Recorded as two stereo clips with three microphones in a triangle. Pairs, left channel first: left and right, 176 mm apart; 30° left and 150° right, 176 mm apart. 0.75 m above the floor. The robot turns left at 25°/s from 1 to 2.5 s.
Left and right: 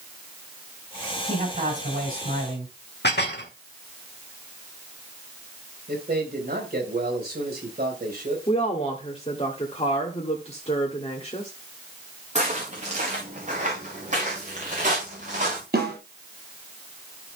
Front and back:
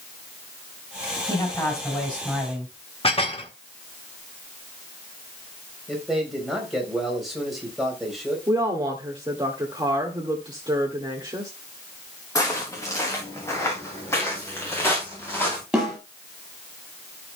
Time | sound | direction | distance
1.3 | a man speaking | 35° right | 6.5 m
3.0 | dishes clattering | 85° left | 1.3 m
5.9 | a man speaking | 60° right | 3.5 m
8.5 | a woman speaking | 145° left | 1.8 m
12.3 | footsteps | 40° right | 4 m
15.7 | a snare drum | 60° right | 8 m